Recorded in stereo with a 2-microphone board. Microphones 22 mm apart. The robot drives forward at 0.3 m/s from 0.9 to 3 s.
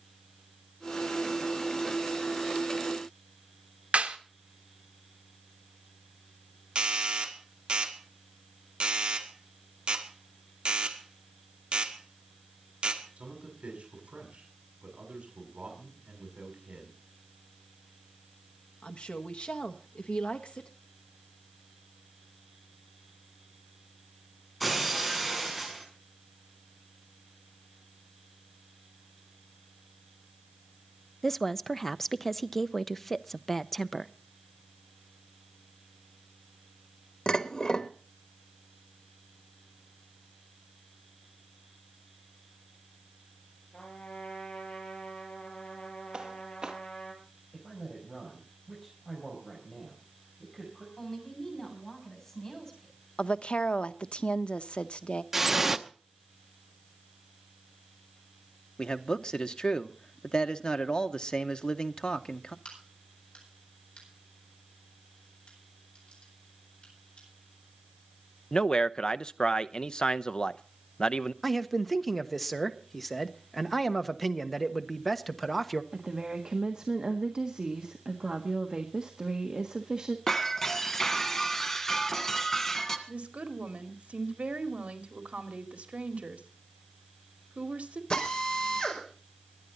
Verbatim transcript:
Some of the fish were fresh, but others were rotten and without head. I'm sure we shall, if he likes it. This was perhaps because he gave way to fits of bad temper. If I let it run, which I won't right now, it could quickly... Only we need not walk at a snail's pace. A vaquero at the tienda said today. We have books, it is true, but that is not at all the same as living talk and... Con Nowhere could I descry any signs of life, not even... I have been thinking of this, sir, he said, and I am of opinion that it would be best to put off your... At the very commencement of the disease, a globule of Apis three is sufficient... This good woman seemed very willing to accommodate the strangers, who were sitting...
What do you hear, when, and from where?
3.9 s a clap: 75° right (ahead or behind), 1.5 m
6.8 s a doorbell: 45° right (ahead or behind), 1.9 m
13.2 s a man speaking: 65° right (ahead or behind), 7 m
18.8 s a woman speaking: 65° left (ahead or behind), 1.2 m
24.6 s breaking glass: centre (ahead or behind), 5.5 m
31.2 s a woman speaking: 10° left (ahead or behind), 0.5 m
37.3 s dishes clattering: 40° left (ahead or behind), 0.9 m
43.7 s a trumpet: 55° left (ahead or behind), 5 m
46.1 s footsteps: 40° right (ahead or behind), 1.9 m
47.5 s a man speaking: 5° left (ahead or behind), 5.5 m
51.0 s a woman speaking: 25° left (ahead or behind), 7 m
53.2 s a woman speaking: 55° left (ahead or behind), 0.7 m
55.3 s dripping: 15° right (ahead or behind), 0.8 m
58.8 s a man speaking: 45° left (ahead or behind), 0.9 m
62.6 s a crack: 60° left (ahead or behind), 8.5 m
68.5 s a man speaking: 35° left (ahead or behind), 0.6 m
71.4 s a man speaking: 5° left (ahead or behind), 1.1 m
75.9 s a woman speaking: 40° right (ahead or behind), 1.5 m
80.3 s breaking glass: 20° left (ahead or behind), 1.9 m
83.1 s a woman speaking: 85° right, 2.5 m
88.1 s a drill: 40° left (ahead or behind), 5 m